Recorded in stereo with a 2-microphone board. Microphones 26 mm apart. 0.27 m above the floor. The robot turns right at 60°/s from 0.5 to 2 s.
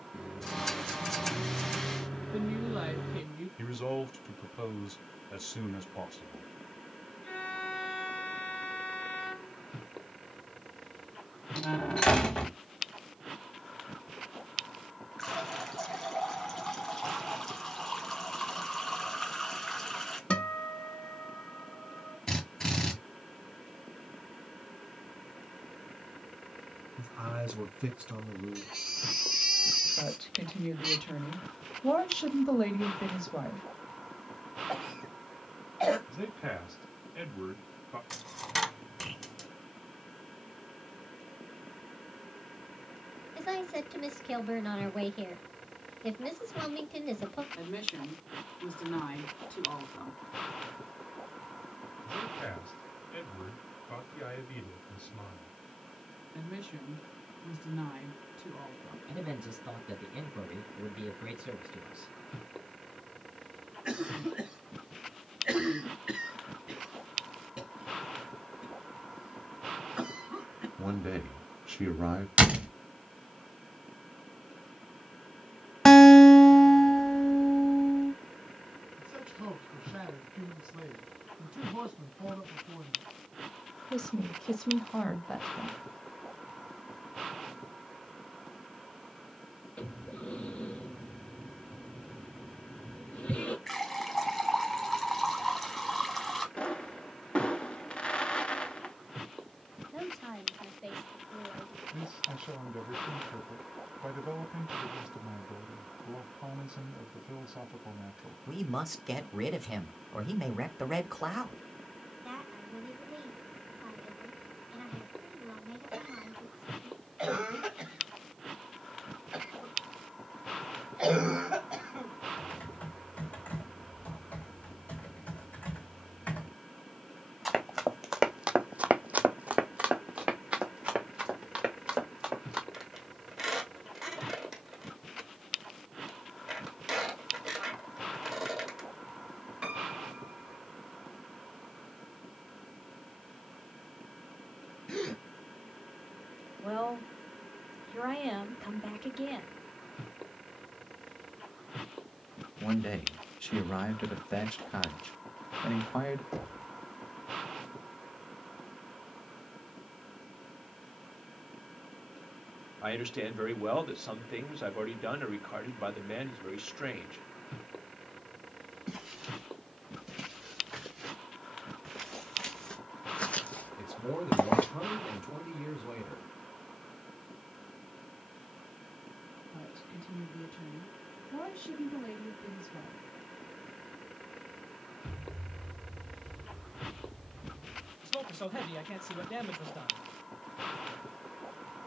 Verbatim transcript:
The new life came. He resolved to propose as soon as possible. His eyes were fixed on the roof. But, continued the attorney, why shouldn't the lady have been his wife? As they passed, Edward caught... As I said to Miss Kilburn on our way here, if Missus Wilmington is a pub... Admission was denied to all of them. As they passed, Edward caught the eye of Edith and smiled. Admission was denied to all of them. Adventus thought that the inquiry would be of great service to us. One day, she arrived. Such hopes were shattered a few minutes later when two horsemen pulled up before him. Kiss me, kiss me hard, Bertrand. No time can efface the cruel idea. This I shall endeavor to interpret by developing to the best of my ability the Locplanism of the philosophical natural. We must get rid of him, or he may wreck the Red Cloud. That I really believe, replied Edward, and I have pretty well made up my mind to accept it. Well, here I am, come back again. One day, she arrived at a thatched cottage and inquired... I understand very well that some things I've already done are regarded by the men as very strange. It's more than one hundred twenty years later. But, continued the attorney, why shouldn't the lady have been his wife? The smoke is so heavy I can't see what damage was done.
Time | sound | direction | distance
0.1 | a microwave | 70° right | 1.2 m
2.2 | a woman speaking | 50° right (ahead or behind) | 2.5 m
3.6 | a man speaking | 10° left (ahead or behind) | 1.2 m
7.2 | a violin | 55° left (ahead or behind) | 2.5 m
11.6 | a door slam | 20° left (ahead or behind) | 1.3 m
15.2 | a running tap | 15° left (ahead or behind) | 1.6 m
20.3 | a guitar | 50° left (ahead or behind) | 1.2 m
22.3 | a drill | 20° left (ahead or behind) | 2.5 m
27.0 | a man speaking | 55° right (ahead or behind) | 2 m
28.6 | a baby crying | 25° right (ahead or behind) | 3 m
30.0 | a woman speaking | 15° left (ahead or behind) | 1.4 m
34.7 | a cough | 10° left (ahead or behind) | 1.3 m
36.1 | a man speaking | 20° right (ahead or behind) | 1.9 m
38.1 | a dropped coin | 10° left (ahead or behind) | 0.9 m
43.4 | a woman speaking | centre (ahead or behind) | 1.3 m
47.5 | a woman speaking | 55° left (ahead or behind) | 2.5 m
52.0 | a man speaking | 50° left (ahead or behind) | 3 m
56.3 | a woman speaking | 30° right (ahead or behind) | 3 m
59.1 | a man speaking | 45° right (ahead or behind) | 3.5 m
63.9 | a cough | 40° right (ahead or behind) | 1.9 m
70.8 | a man speaking | 20° right (ahead or behind) | 0.9 m
72.4 | a door slam | 50° right (ahead or behind) | 1.5 m
75.8 | a guitar | 20° left (ahead or behind) | 0.6 m
79.0 | a man speaking | 45° right (ahead or behind) | 2.5 m
83.9 | a woman speaking | 15° left (ahead or behind) | 0.9 m
89.8 | breathing | 60° left (ahead or behind) | 1.7 m
93.7 | a running tap | 15° left (ahead or behind) | 1.4 m
96.6 | a pop | 45° left (ahead or behind) | 0.9 m
99.9 | a woman speaking | centre (ahead or behind) | 1.7 m
101.9 | a man speaking | 35° right (ahead or behind) | 1.8 m
108.5 | a man speaking | centre (ahead or behind) | 1.0 m
112.2 | a woman speaking | 30° right (ahead or behind) | 3 m
115.9 | a cough | 40° right (ahead or behind) | 1.7 m
122.4 | typing on a keyboard | 70° left (ahead or behind) | 2 m
127.5 | running footsteps | 5° left (ahead or behind) | 1.1 m
132.7 | a squeak | 20° right (ahead or behind) | 2 m
139.6 | a piano | 45° right (ahead or behind) | 2 m
144.9 | a gasp | 25° left (ahead or behind) | 2.5 m
146.6 | a woman speaking | 15° right (ahead or behind) | 1.0 m
152.6 | a man speaking | 25° left (ahead or behind) | 1.1 m
156.3 | knocking | 5° right (ahead or behind) | 0.8 m
162.8 | a man speaking | 25° right (ahead or behind) | 1.1 m
168.9 | footsteps | 20° right (ahead or behind) | 3 m
173.8 | a man speaking | 10° right (ahead or behind) | 2 m
179.5 | a woman speaking | 50° left (ahead or behind) | 2.5 m
185.1 | an explosion | 65° right (ahead or behind) | 1.0 m
188.0 | a man speaking | 20° left (ahead or behind) | 1.0 m